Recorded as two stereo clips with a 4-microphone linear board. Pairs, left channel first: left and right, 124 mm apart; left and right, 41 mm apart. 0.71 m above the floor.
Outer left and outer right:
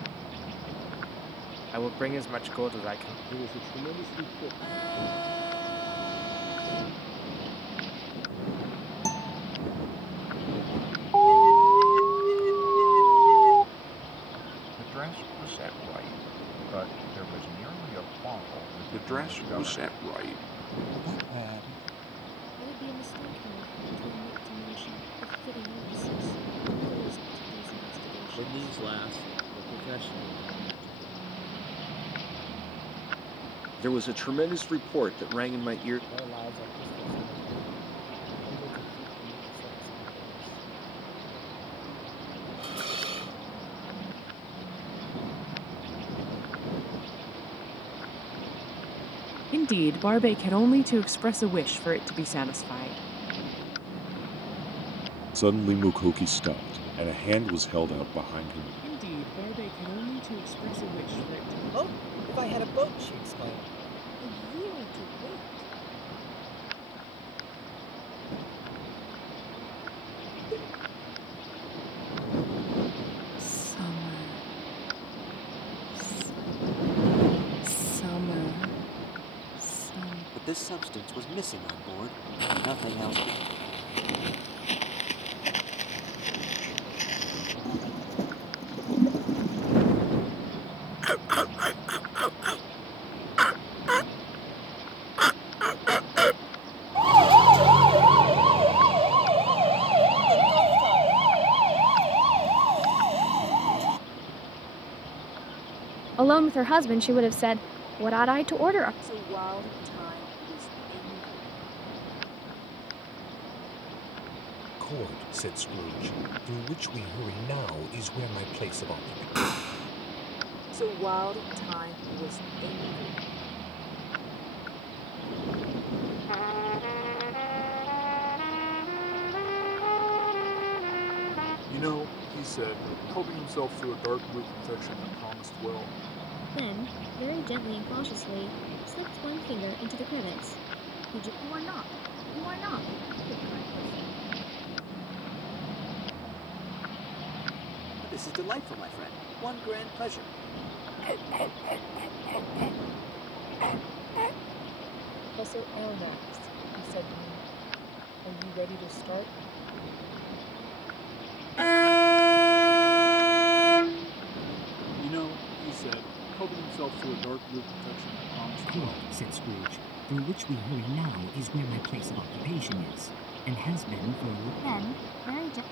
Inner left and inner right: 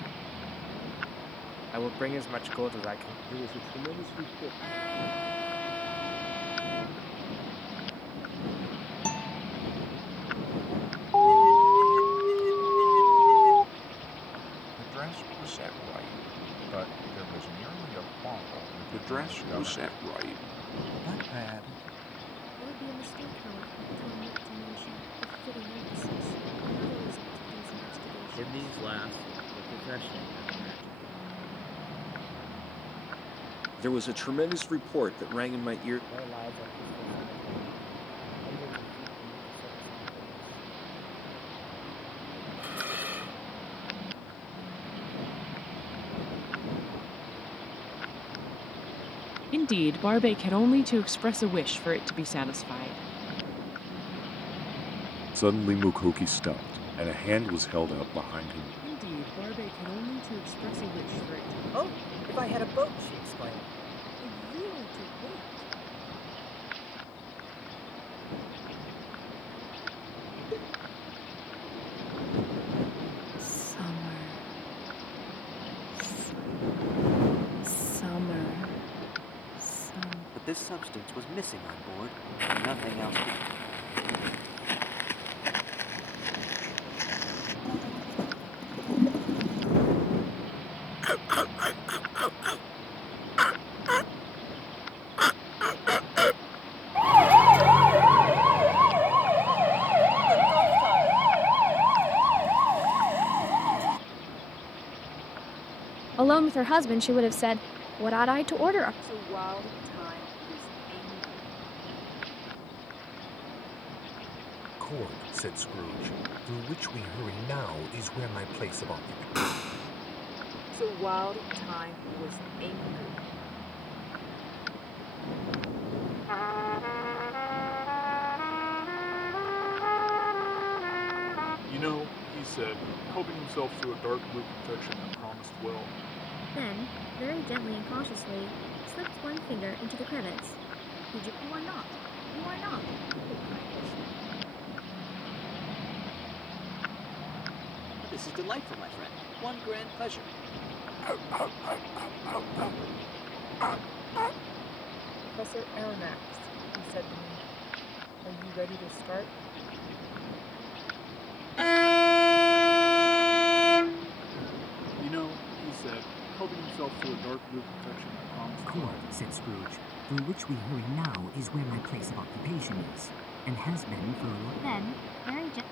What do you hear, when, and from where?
1.7 s a man speaking: centre (ahead or behind)
3.2 s a man speaking: 85° left
4.6 s a violin: 35° left (ahead or behind)
9.1 s a guitar: 25° left (ahead or behind)
11.1 s an alarm: 5° left (ahead or behind)
14.8 s a man speaking: 10° right (ahead or behind)
18.9 s a man speaking: centre (ahead or behind)
21.0 s a man speaking: 55° right (ahead or behind)
22.6 s a woman speaking: 70° left (ahead or behind)
28.4 s a man speaking: 45° right (ahead or behind)
33.8 s a man speaking: 10° left (ahead or behind)
36.1 s a man speaking: 40° left (ahead or behind)
42.6 s dishes clattering: 50° right (ahead or behind)
49.5 s a woman speaking: 20° left (ahead or behind)
55.4 s a man speaking: 55° right (ahead or behind)
58.8 s a woman speaking: 85° left
61.7 s a man speaking: 65° right (ahead or behind)
64.2 s a woman speaking: 5° right (ahead or behind)
70.5 s a cowbell: 20° left (ahead or behind)
73.4 s whispering: 40° left (ahead or behind)
80.3 s a man speaking: 45° left (ahead or behind)
82.4 s footsteps: 40° left (ahead or behind); by 87.5 s 80° left
87.7 s a toilet flushing: 65° left (ahead or behind)
91.0 s a dog barking: 5° right (ahead or behind)
97.0 s a siren: 45° right (ahead or behind); by 104.0 s 60° right (ahead or behind)
106.2 s a woman speaking: 10° right (ahead or behind)
109.0 s a woman speaking: 35° right (ahead or behind)
114.8 s a man speaking: 70° left (ahead or behind)
119.3 s a gunshot: 5° right (ahead or behind)
120.7 s a woman speaking: 35° right (ahead or behind)
126.3 s a trumpet: 80° left
131.7 s a man speaking: 30° left (ahead or behind)
136.6 s a woman speaking: 50° left (ahead or behind)
141.4 s a woman speaking: 10° right (ahead or behind)
148.0 s a man speaking: 20° left (ahead or behind)
151.0 s a dog barking: 90° left
155.2 s a woman speaking: 55° left (ahead or behind)
161.6 s a violin: 20° left (ahead or behind)
165.0 s a man speaking: 45° left (ahead or behind)
168.7 s a man speaking: 80° right
174.6 s a woman speaking: 30° left (ahead or behind)